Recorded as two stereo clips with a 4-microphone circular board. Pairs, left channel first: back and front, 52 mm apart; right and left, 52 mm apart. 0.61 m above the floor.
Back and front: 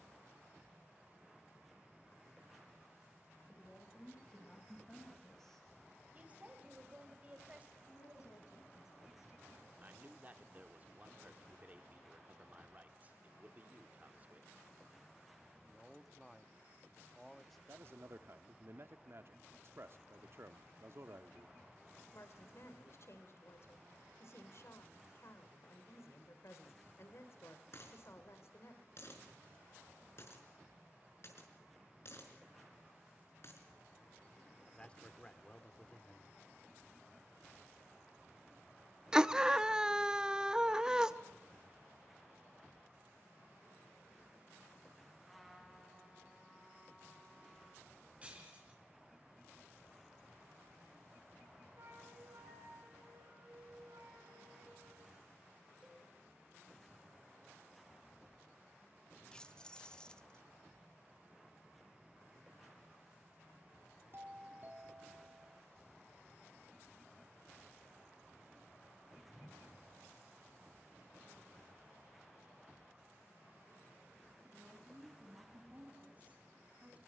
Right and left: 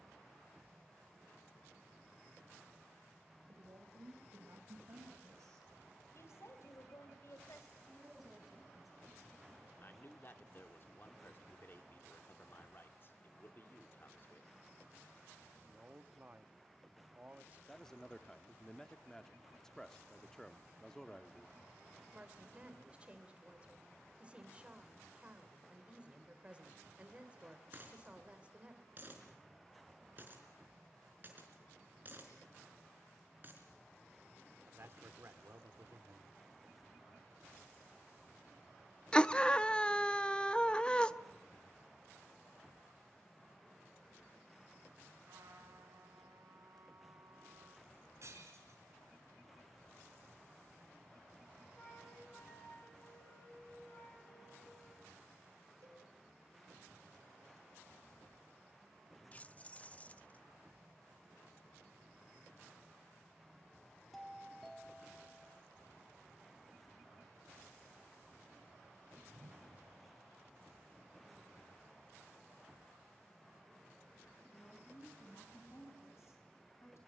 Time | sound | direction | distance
3.5 | a woman speaking | 110° left | 3 m
6.1 | a woman speaking | 65° right | 3 m
7.8 | a woman speaking | straight behind | 9 m
9.8 | a man speaking | 55° right | 1.4 m
15.7 | a man speaking | 95° left | 0.8 m
17.7 | a man speaking | 10° right | 1.0 m
22.1 | a woman speaking | 155° left | 2.5 m
27.7 | a dropped coin | 145° left | 4.5 m
34.6 | a man speaking | 115° left | 2 m
39.1 | a scream | 55° right | 0.8 m
45.3 | a trumpet | 90° left | 5.5 m
48.2 | breaking glass | 65° left | 4.5 m
51.8 | a flute | 25° right | 7.5 m
55.8 | a cowbell | 75° left | 4 m
59.3 | keys jangling | 125° right | 0.5 m
64.1 | a doorbell | straight ahead | 2.5 m
69.1 | a whoosh | 135° left | 5 m
74.5 | a woman speaking | 65° right | 4.5 m